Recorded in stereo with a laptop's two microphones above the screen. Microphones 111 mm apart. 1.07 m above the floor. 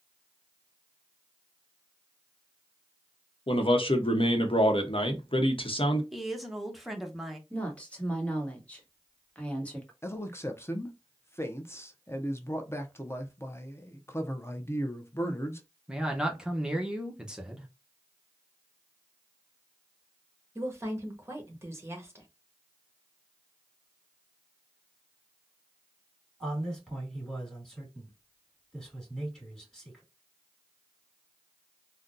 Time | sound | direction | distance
3.5 | a man speaking | 55° left (ahead or behind) | 0.9 m
6.1 | a woman speaking | centre (ahead or behind) | 0.9 m
7.5 | a woman speaking | 10° left (ahead or behind) | 1.4 m
10.0 | a man speaking | 25° left (ahead or behind) | 0.5 m
15.9 | a man speaking | 5° right (ahead or behind) | 0.8 m
20.6 | a woman speaking | 25° right (ahead or behind) | 1.3 m
26.4 | a man speaking | 5° left (ahead or behind) | 2.5 m